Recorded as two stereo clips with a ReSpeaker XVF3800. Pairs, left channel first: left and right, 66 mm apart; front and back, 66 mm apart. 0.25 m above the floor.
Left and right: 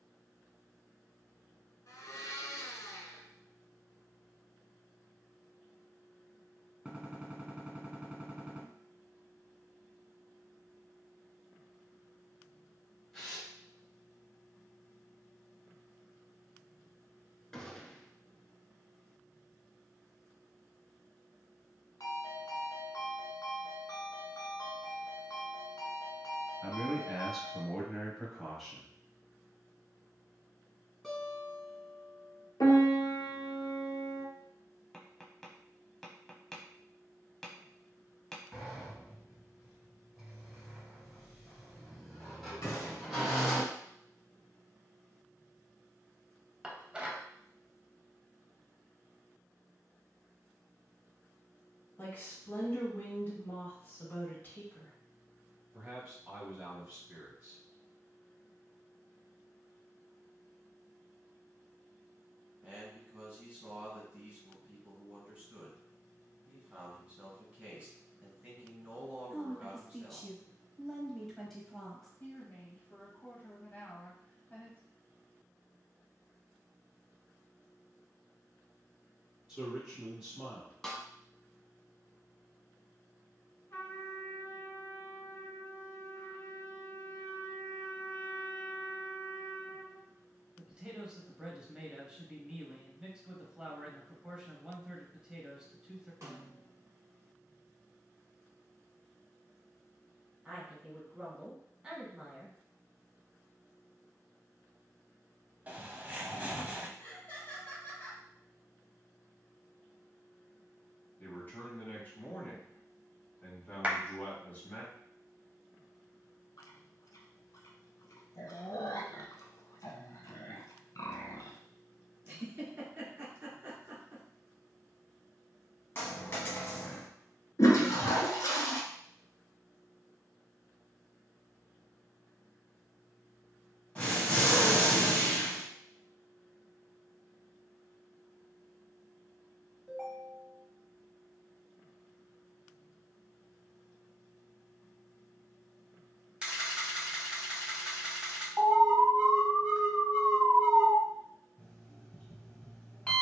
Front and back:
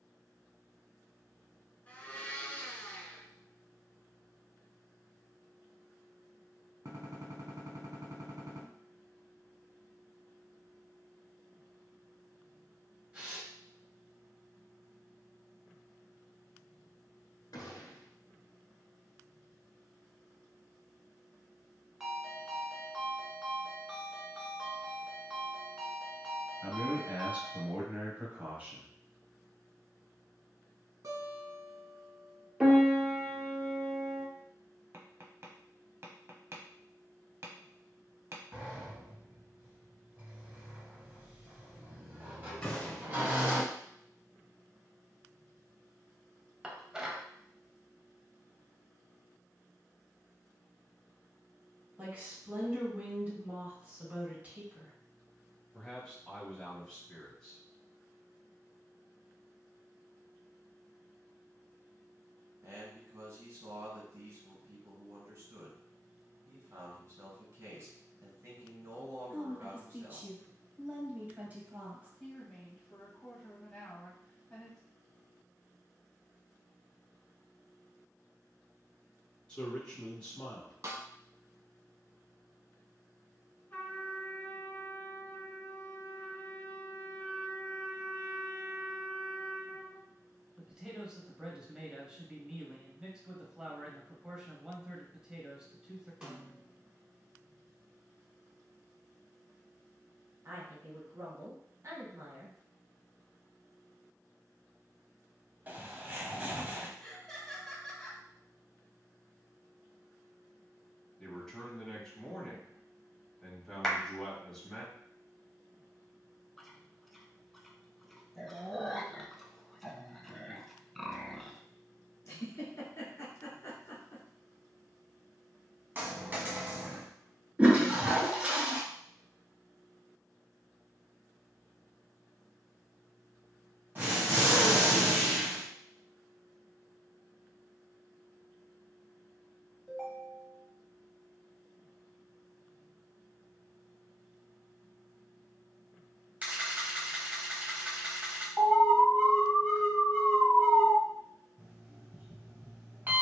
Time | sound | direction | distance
1.9 | a blender | 65° left | 0.6 m
6.8 | a gunshot | 160° right | 0.7 m
13.1 | tearing paper | straight behind | 1.6 m
17.5 | a gunshot | 10° left | 0.8 m
22.0 | a ringtone | 100° left | 0.9 m
26.6 | a man speaking | straight behind | 1.2 m
31.0 | a guitar | 175° left | 1.1 m
32.6 | a piano | 100° left | 1.1 m
34.9 | tapping | 165° left | 0.6 m
38.5 | a sliding door | 170° right | 1.5 m
42.6 | a gunshot | 70° left | 1.8 m
46.6 | dishes clattering | 125° right | 0.6 m
52.0 | a woman speaking | 130° left | 1.9 m
55.7 | a man speaking | 70° right | 1.1 m
62.6 | a man speaking | 155° right | 1.8 m
69.3 | a woman speaking | 175° left | 1.2 m
72.2 | a woman speaking | 75° left | 1.2 m
79.5 | a man speaking | 35° right | 1.3 m
80.8 | a snare drum | 170° left | 0.8 m
83.7 | a trumpet | 60° left | 1.5 m
90.6 | a man speaking | 130° right | 0.9 m
96.2 | a snare drum | 105° right | 1.5 m
100.5 | a woman speaking | 160° right | 1.8 m
105.7 | a bird | 135° right | 0.6 m
107.0 | laughter | 80° left | 1.6 m
111.2 | a man speaking | 75° left | 1.5 m
113.8 | a clap | 80° right | 0.7 m
116.6 | chewing | 85° left | 0.6 m
122.2 | a giggle | 40° right | 1.3 m
126.0 | a dropped coin | 130° left | 1.0 m
127.6 | a toilet flushing | 115° left | 0.9 m
133.9 | an explosion | 145° left | 1.6 m
139.9 | a ringtone | 110° right | 1.0 m
146.4 | a camera shutter | 140° right | 1.5 m
148.6 | an alarm | 45° right | 1.1 m
151.6 | an alarm clock | 150° left | 0.8 m